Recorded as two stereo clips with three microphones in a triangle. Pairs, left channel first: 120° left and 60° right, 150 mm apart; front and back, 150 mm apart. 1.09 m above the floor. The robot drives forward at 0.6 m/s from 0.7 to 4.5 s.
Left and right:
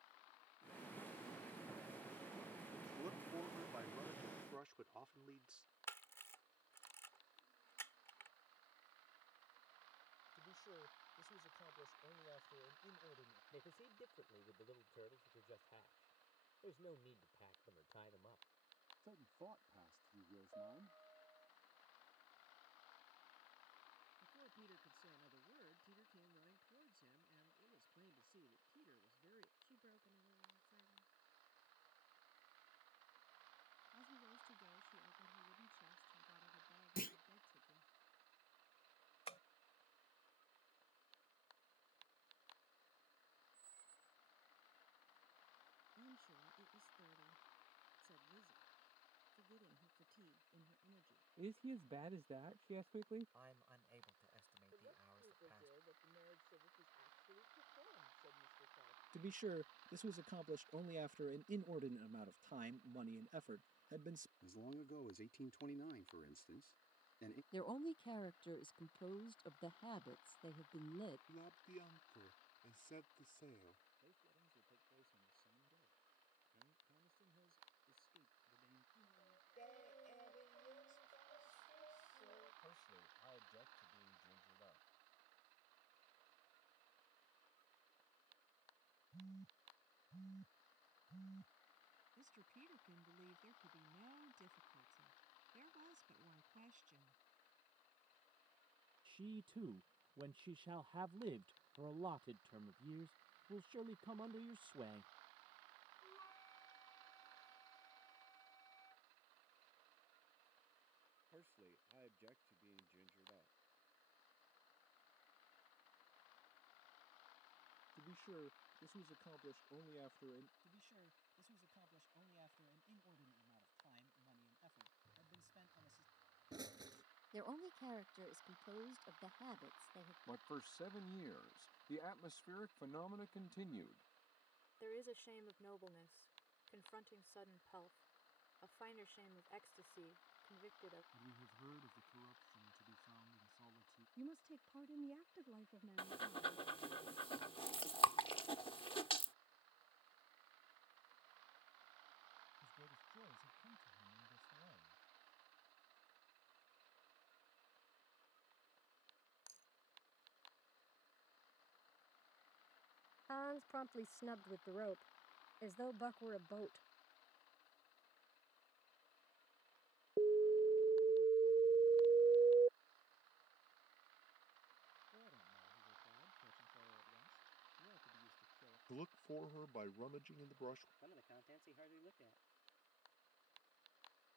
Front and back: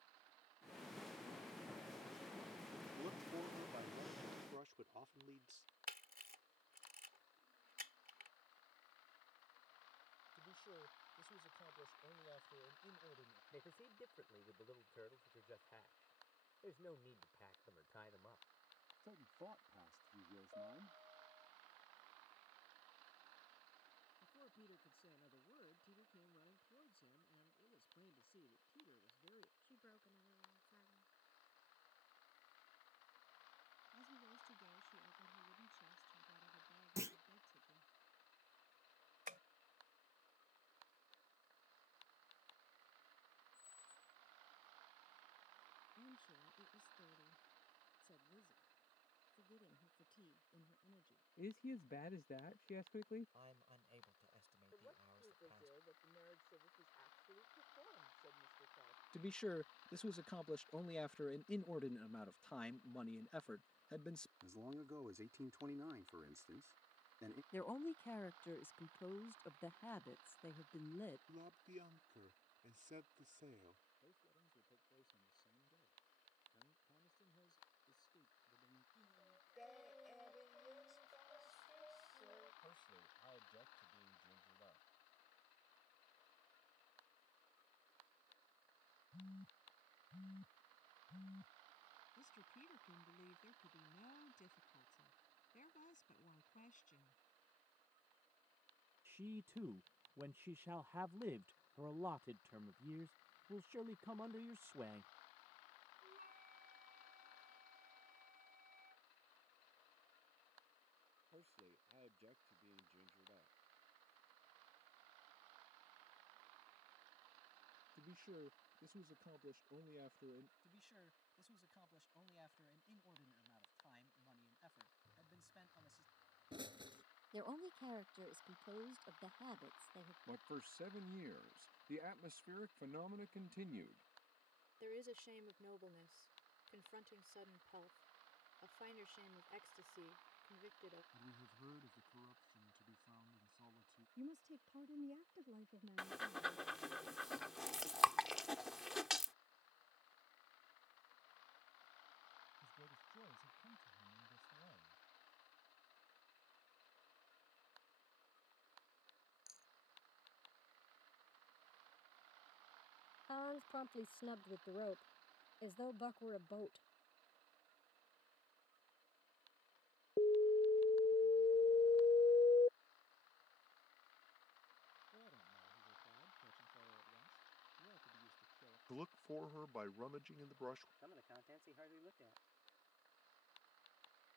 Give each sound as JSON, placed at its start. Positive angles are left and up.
{"t": 3.0, "sound": "a man speaking", "azimuth_deg": -120}
{"t": 5.9, "sound": "a camera shutter", "azimuth_deg": -165}
{"t": 10.3, "sound": "a man speaking", "azimuth_deg": 55}
{"t": 13.5, "sound": "a man speaking", "azimuth_deg": 75}
{"t": 19.0, "sound": "a man speaking", "azimuth_deg": -115}
{"t": 20.5, "sound": "a piano", "azimuth_deg": -125}
{"t": 24.2, "sound": "a man speaking", "azimuth_deg": -50}
{"t": 29.6, "sound": "a woman speaking", "azimuth_deg": -80}
{"t": 33.9, "sound": "a woman speaking", "azimuth_deg": -135}
{"t": 37.0, "sound": "a clunk", "azimuth_deg": 110}
{"t": 39.3, "sound": "tapping", "azimuth_deg": 165}
{"t": 43.5, "sound": "a squeak", "azimuth_deg": 130}
{"t": 46.0, "sound": "a woman speaking", "azimuth_deg": -60}
{"t": 51.4, "sound": "a man speaking", "azimuth_deg": -10}
{"t": 53.3, "sound": "a man speaking", "azimuth_deg": -135}
{"t": 54.7, "sound": "a woman speaking", "azimuth_deg": -70}
{"t": 59.1, "sound": "a man speaking", "azimuth_deg": -85}
{"t": 64.4, "sound": "a man speaking", "azimuth_deg": 110}
{"t": 67.5, "sound": "a woman speaking", "azimuth_deg": 70}
{"t": 71.3, "sound": "a man speaking", "azimuth_deg": 150}
{"t": 74.0, "sound": "a man speaking", "azimuth_deg": -60}
{"t": 79.0, "sound": "singing", "azimuth_deg": 90}
{"t": 82.6, "sound": "a man speaking", "azimuth_deg": 60}
{"t": 89.1, "sound": "a phone buzzing", "azimuth_deg": 55}
{"t": 92.2, "sound": "a woman speaking", "azimuth_deg": -30}
{"t": 99.0, "sound": "a man speaking", "azimuth_deg": -110}
{"t": 106.0, "sound": "a flute", "azimuth_deg": -175}
{"t": 111.3, "sound": "a man speaking", "azimuth_deg": -135}
{"t": 118.0, "sound": "a man speaking", "azimuth_deg": -170}
{"t": 120.6, "sound": "a man speaking", "azimuth_deg": -90}
{"t": 125.0, "sound": "a pop", "azimuth_deg": -120}
{"t": 127.3, "sound": "a woman speaking", "azimuth_deg": -120}
{"t": 130.3, "sound": "a man speaking", "azimuth_deg": 180}
{"t": 134.8, "sound": "a woman speaking", "azimuth_deg": -165}
{"t": 141.1, "sound": "a man speaking", "azimuth_deg": -120}
{"t": 144.2, "sound": "a woman speaking", "azimuth_deg": -145}
{"t": 146.0, "sound": "breathing", "azimuth_deg": 95}
{"t": 152.6, "sound": "a man speaking", "azimuth_deg": -35}
{"t": 159.5, "sound": "a rattle", "azimuth_deg": -95}
{"t": 163.3, "sound": "a woman speaking", "azimuth_deg": 50}
{"t": 170.2, "sound": "an alarm", "azimuth_deg": -15}
{"t": 175.1, "sound": "a man speaking", "azimuth_deg": -35}
{"t": 178.9, "sound": "a man speaking", "azimuth_deg": 95}
{"t": 181.0, "sound": "a man speaking", "azimuth_deg": 110}